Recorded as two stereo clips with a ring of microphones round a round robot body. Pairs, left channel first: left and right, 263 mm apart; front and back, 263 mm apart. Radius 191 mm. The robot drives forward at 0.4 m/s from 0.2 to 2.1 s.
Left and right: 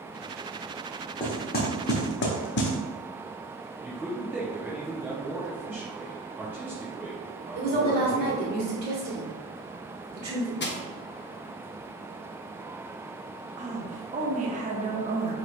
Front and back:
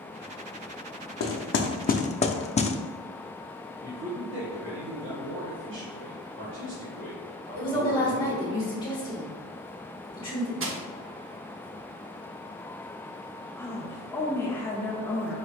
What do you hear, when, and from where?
1.2 s knocking: 30° left, 0.7 m; by 2.8 s 60° left, 0.5 m
3.8 s a man speaking: 170° right, 1.4 m
7.6 s a woman speaking: 65° right, 1.5 m
10.6 s crushing: 140° left, 0.8 m
13.6 s a woman speaking: 75° right, 0.7 m